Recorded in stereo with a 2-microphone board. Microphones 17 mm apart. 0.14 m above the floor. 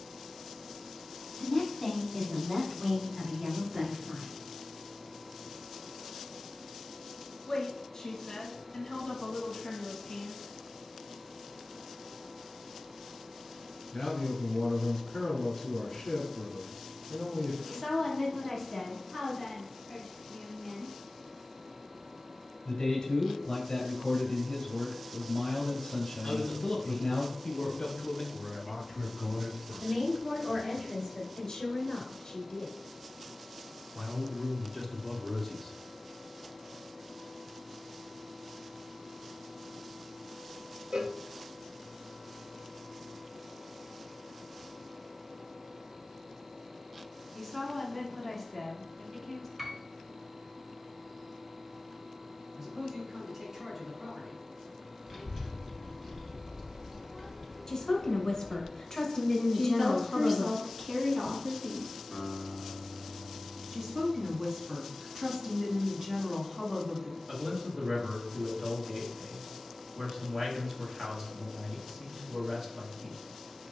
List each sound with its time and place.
1.4 s a woman speaking: 5° left (ahead or behind), 1.1 m; by 4.3 s 55° right (ahead or behind), 2 m
7.5 s a woman speaking: 20° left (ahead or behind), 1.3 m
13.9 s a man speaking: 25° left (ahead or behind), 1.8 m
17.6 s a woman speaking: 5° right (ahead or behind), 1.4 m
19.1 s a woman speaking: 20° right (ahead or behind), 1.7 m
22.6 s a man speaking: 30° left (ahead or behind), 1.5 m
26.2 s a man speaking: 15° left (ahead or behind), 1.1 m
28.3 s a man speaking: 30° right (ahead or behind), 2 m
29.8 s a woman speaking: 35° right (ahead or behind), 1.6 m
31.4 s a woman speaking: 25° left (ahead or behind), 1.5 m
34.0 s a man speaking: 20° right (ahead or behind), 1.0 m
40.9 s a cowbell: 65° right (ahead or behind), 0.5 m
47.4 s a woman speaking: 10° right (ahead or behind), 1.1 m
49.6 s a piano: 10° right (ahead or behind), 1.0 m
52.6 s a man speaking: 30° right (ahead or behind), 1.9 m
55.1 s a child speaking: 35° right (ahead or behind), 1.7 m
57.7 s a woman speaking: 20° left (ahead or behind), 1.1 m
59.5 s a woman speaking: 30° right (ahead or behind), 2 m
62.1 s a guitar: 20° right (ahead or behind), 1.7 m
63.7 s a woman speaking: 40° right (ahead or behind), 1.4 m
67.3 s a man speaking: 45° right (ahead or behind), 2.0 m